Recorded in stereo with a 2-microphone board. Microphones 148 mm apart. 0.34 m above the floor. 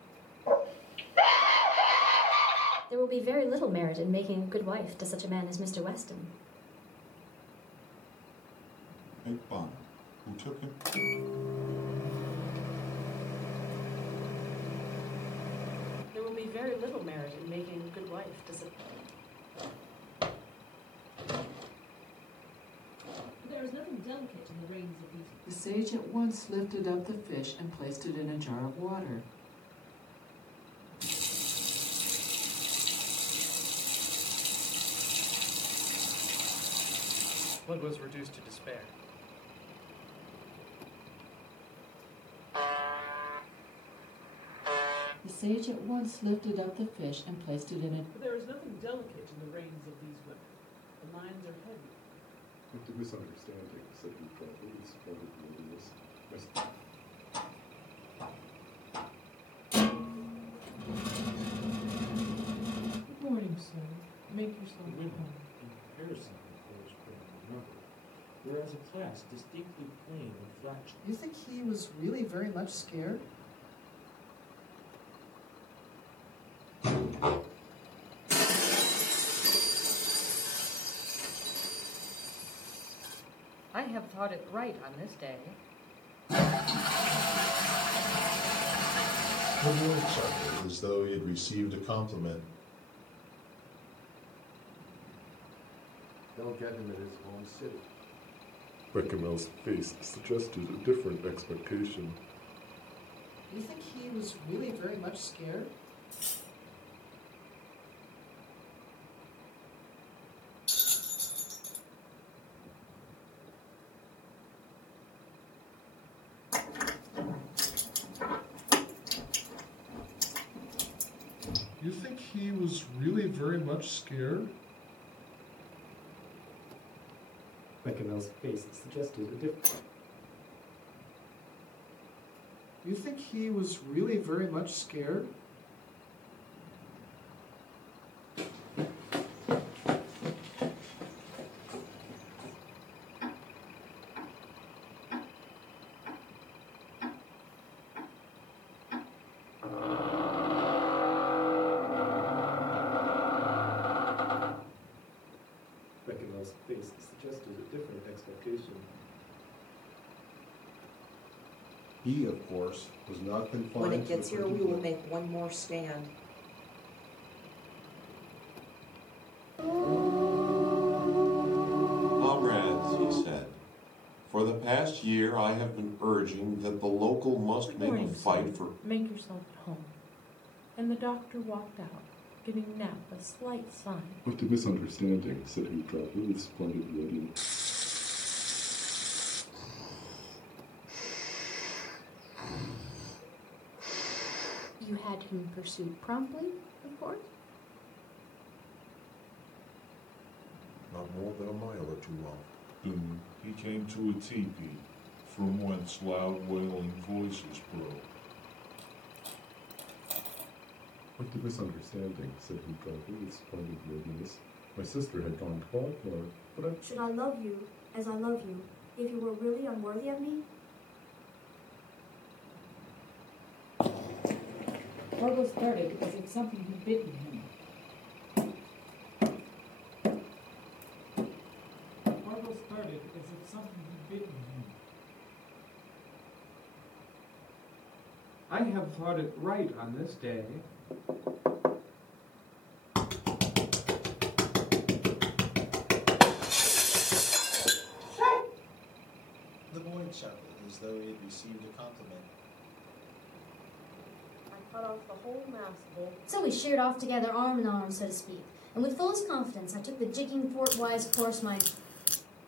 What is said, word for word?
There will be very little merit in making a good wife to such a man as Mister Weston. Ed Bunn, who took him? There will be very little merit in making a good wife to such a man. There is nothing delicate in the reins of these. The sage at once lifted up the fish and placed it in a jar of water. Blood was reduced to despair. The sage at once lifted up the fish and placed it in it. But there is nothing delicate in the reins of these women. The lines are heavy. With the misunderstanding, said he proudly, in spite of the wilderness. Good morning, sir. Make yourself at home. In comparison, of course, remember, were as a class distinctly plain and flat. You think he was really very much scared? I have thought it right on this day. The Lord chuckled as though he had received a compliment. They'll get him in his own city. Bechammel's face suggested a different expectation. You think he was really very much scared? You think he was really very much scared? Bechammel's face suggested a different. You think he was really very much scared? Bechammel's face suggested a different expectation. He, of course, was not confined to When it gets here, we will make one more stand. Comrades, he said, for the past year I have been urging that the local must make a fight for... Make yourself at home. And the doctor walked out, giving Knapp a slight sign. Of the misunderstanding, said he proudly with splendid radiance. You had him pursued promptly, of course? Not more than a mile or two off. Then he came to a teepee, from whence loud wailing voices broke. With the misunderstanding, said he proudly with splendid radiance. My sister had gone far, far, but I... Should I love you as I love you, if you were really unworthy of me? Margot started as if something had bitten him. Margot started as if something had bitten him. I have thought it right on this day. The boy chuckled as though he had received a compliment. Cut off the whole mouthful. So we sheared off together, arm in arm, so to speak. And with fullest confidence, I took the jigging Fort Wise course my...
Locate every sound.
0.5 s a scream: 55° left (ahead or behind), 5 m; by 2.8 s 45° left (ahead or behind), 3.5 m
2.9 s a woman speaking: 20° right (ahead or behind), 1.3 m
9.2 s a man speaking: 55° left (ahead or behind), 1.9 m
10.8 s a microwave: 20° left (ahead or behind), 1.0 m
16.1 s a woman speaking: 10° right (ahead or behind), 1.6 m
18.8 s a drawer: 35° right (ahead or behind), 0.6 m
23.4 s a woman speaking: 35° left (ahead or behind), 5 m
25.5 s a woman speaking: 20° left (ahead or behind), 2 m
31.0 s a running tap: 40° right (ahead or behind), 1.4 m
37.7 s a man speaking: 5° left (ahead or behind), 1.0 m
42.5 s a buzzer: 30° right (ahead or behind), 0.7 m
45.2 s a woman speaking: 45° right (ahead or behind), 1.9 m
48.1 s a woman speaking: 20° left (ahead or behind), 1.7 m
52.7 s a man speaking: 30° left (ahead or behind), 4.5 m
56.5 s tapping: 30° left (ahead or behind), 4 m
59.7 s a rattle: 15° left (ahead or behind), 1.9 m
63.1 s a woman speaking: 30° left (ahead or behind), 3 m
64.8 s a man speaking: 60° left (ahead or behind), 3.5 m
71.0 s a man speaking: 25° left (ahead or behind), 1.8 m
76.8 s a rattle: 45° left (ahead or behind), 2 m
78.3 s dishes clattering: 15° left (ahead or behind), 4 m
83.7 s a man speaking: 10° right (ahead or behind), 1.1 m
86.3 s a toilet flushing: 30° left (ahead or behind), 4 m
89.6 s a man speaking: 40° left (ahead or behind), 1.2 m
96.4 s a man speaking: 15° left (ahead or behind), 1.9 m
98.9 s a man speaking: 15° right (ahead or behind), 1.0 m
103.5 s a man speaking: 40° left (ahead or behind), 2.5 m
106.1 s cutlery clinking: 50° left (ahead or behind), 0.9 m
110.7 s a bell: 45° left (ahead or behind), 2 m
116.5 s crushing: 25° left (ahead or behind), 4.5 m
121.8 s a man speaking: 10° left (ahead or behind), 4.5 m
127.8 s a man speaking: 5° right (ahead or behind), 3 m
129.6 s a sliding door: 25° left (ahead or behind), 0.5 m
132.8 s a man speaking: 15° left (ahead or behind), 2.5 m
138.4 s running footsteps: 25° right (ahead or behind), 1.9 m; by 142.6 s 15° left (ahead or behind), 3.5 m
143.2 s ticking: 60° left (ahead or behind), 4 m
149.6 s a squeak: 30° left (ahead or behind), 0.7 m
156.1 s a man speaking: 25° left (ahead or behind), 5 m
162.0 s a man speaking: 45° left (ahead or behind), 1.7 m
163.8 s a woman speaking: 20° left (ahead or behind), 5 m
169.6 s singing: 30° right (ahead or behind), 0.9 m
172.2 s a man speaking: 35° right (ahead or behind), 2 m
177.7 s a woman speaking: 15° left (ahead or behind), 1.4 m
184.2 s a man speaking: 60° left (ahead or behind), 2.5 m
187.4 s frying: 5° right (ahead or behind), 2.5 m
189.5 s snoring: 10° left (ahead or behind), 1.5 m
194.8 s a woman speaking: 25° left (ahead or behind), 0.8 m
200.9 s a man speaking: 20° left (ahead or behind), 1.1 m
202.8 s a man speaking: 50° left (ahead or behind), 2.0 m
208.8 s a dropped coin: 50° right (ahead or behind), 0.8 m
211.2 s a man speaking: 20° left (ahead or behind), 1.8 m
216.8 s a woman speaking: 15° right (ahead or behind), 2.5 m
223.8 s footsteps: 45° left (ahead or behind), 0.5 m; by 226.2 s 75° left (ahead or behind), 3 m
225.2 s a man speaking: 60° left (ahead or behind), 4.5 m
228.4 s hammering: 65° right (ahead or behind), 1.1 m
232.2 s a man speaking: 5° left (ahead or behind), 4 m
238.5 s a man speaking: 5° left (ahead or behind), 3.5 m
240.9 s knocking: 30° right (ahead or behind), 0.5 m
242.9 s a clap: 10° left (ahead or behind), 2.5 m
246.2 s breaking glass: centre (ahead or behind), 0.7 m
249.7 s a man speaking: 35° right (ahead or behind), 1.8 m
254.5 s a woman speaking: 25° right (ahead or behind), 1.3 m
256.3 s a woman speaking: 25° left (ahead or behind), 1.8 m
260.7 s dripping: 10° left (ahead or behind), 0.7 m